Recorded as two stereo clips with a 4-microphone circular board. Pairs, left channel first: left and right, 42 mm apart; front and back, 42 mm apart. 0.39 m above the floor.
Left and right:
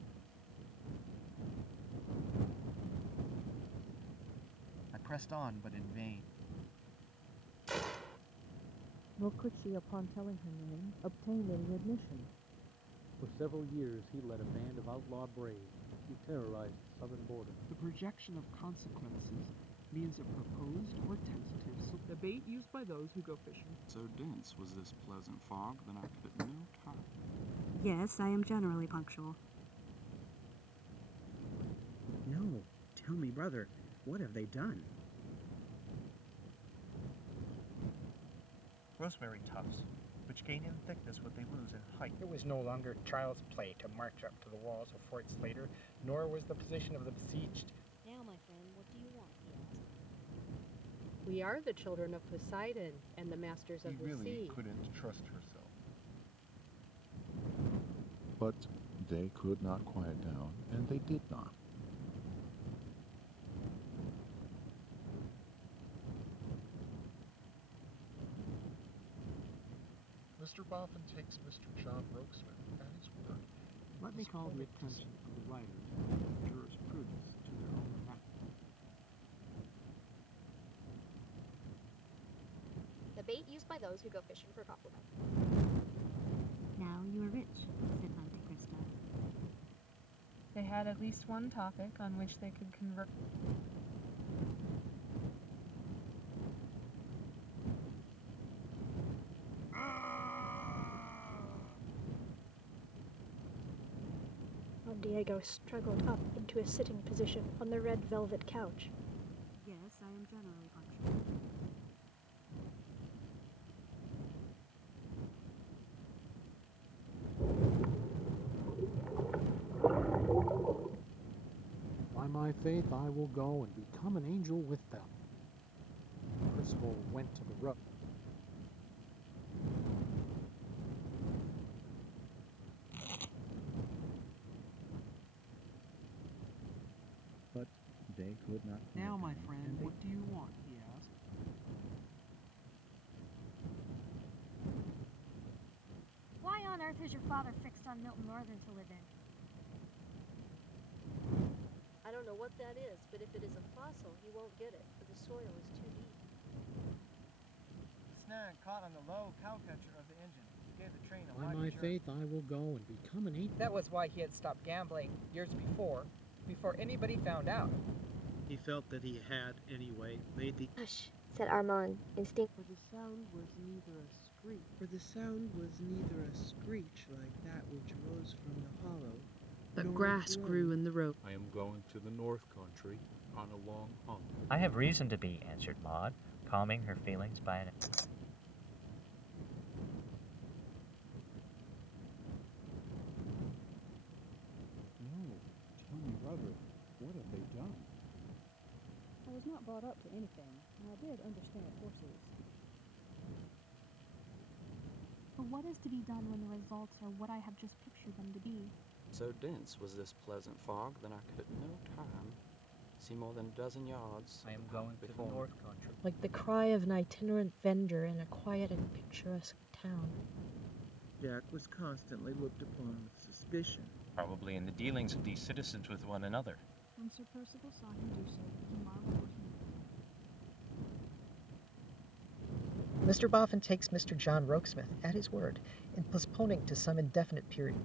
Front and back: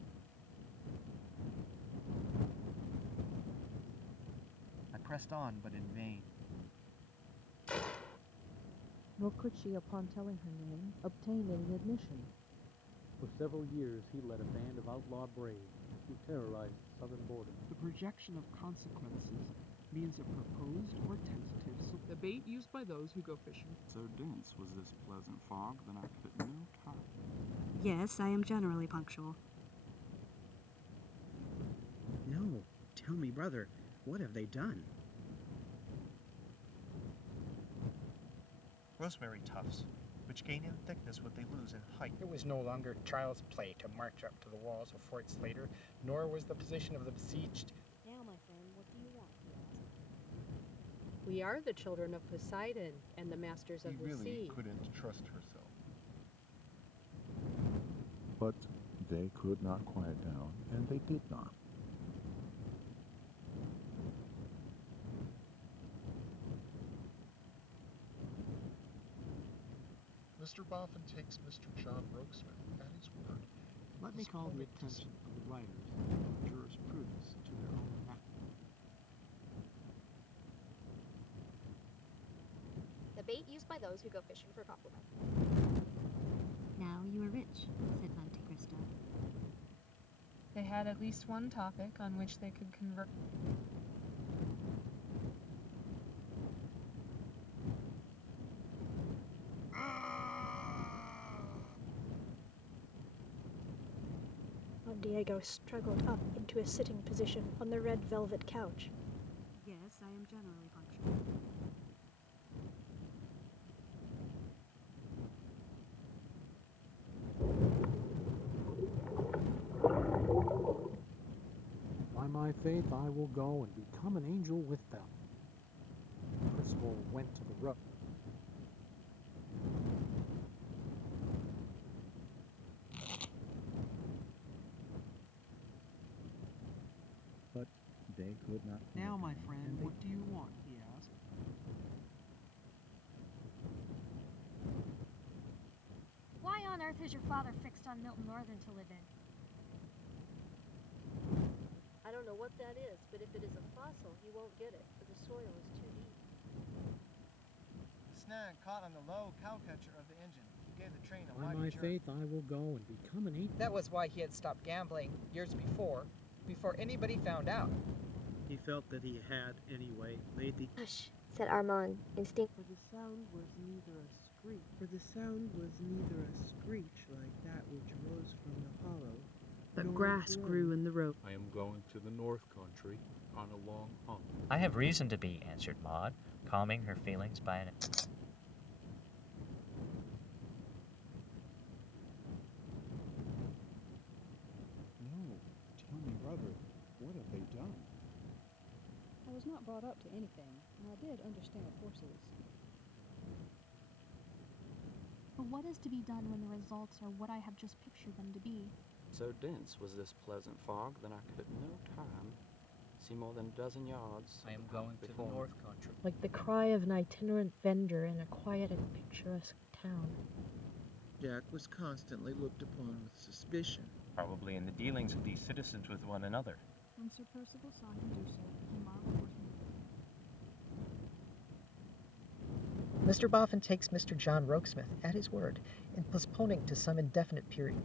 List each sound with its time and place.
4.9 s a man speaking: 145° left
7.7 s a gunshot: 15° left
9.2 s a woman speaking: 105° left
13.2 s a man speaking: 40° right
17.7 s a man speaking: 140° left
22.1 s a woman speaking: 105° right
23.9 s a man speaking: straight behind
26.0 s a drawer: 30° right
27.7 s a woman speaking: 80° left
32.2 s a man speaking: 80° left
39.0 s a man speaking: 85° left
42.2 s a man speaking: 115° left
48.0 s a woman speaking: 5° right
51.3 s a woman speaking: 75° right
53.9 s a man speaking: 135° right
58.4 s a man speaking: 165° right
70.4 s a man speaking: 60° right
74.0 s a man speaking: 120° left
83.2 s a woman speaking: 60° right
86.8 s a woman speaking: 115° right
90.5 s a woman speaking: 65° left
99.7 s a shout: 65° left
104.8 s a woman speaking: 95° right
109.6 s a woman speaking: 100° right
117.4 s a splash: 10° left
122.1 s a man speaking: 145° left
132.9 s tearing paper: 60° left
137.5 s a man speaking: 145° right
138.9 s a woman speaking: 50° right
146.4 s a woman speaking: 120° right
152.0 s a woman speaking: 170° left
158.1 s a man speaking: 95° right
161.3 s a man speaking: 150° left
163.6 s a woman speaking: 75° right
168.5 s a man speaking: 165° left
170.8 s a woman speaking: 70° left
172.6 s a woman speaking: 35° left
174.8 s a woman speaking: 5° right
179.8 s a woman speaking: straight behind
181.2 s a man speaking: 20° right
184.5 s a man speaking: 95° left
187.8 s a camera shutter: 85° left
195.0 s a man speaking: 70° right
199.3 s a woman speaking: 80° left
205.4 s a woman speaking: 110° right
209.1 s a man speaking: 175° right
214.4 s a man speaking: 85° left
216.0 s a woman speaking: 170° right
221.2 s a woman speaking: 95° left
224.2 s a man speaking: 5° right
227.0 s a woman speaking: 40° right
233.1 s a man speaking: 40° left